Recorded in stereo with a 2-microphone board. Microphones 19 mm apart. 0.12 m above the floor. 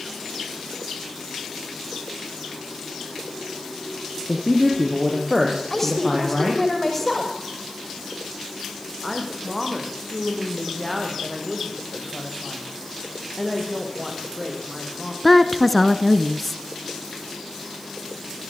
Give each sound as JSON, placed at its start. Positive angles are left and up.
{"t": 4.3, "sound": "a man speaking", "side_deg": -15, "distance_m": 3.5}
{"t": 5.7, "sound": "a woman speaking", "side_deg": 15, "distance_m": 6.0}
{"t": 9.0, "sound": "a woman speaking", "side_deg": 10, "distance_m": 7.0}
{"t": 15.2, "sound": "a woman speaking", "side_deg": 5, "distance_m": 1.3}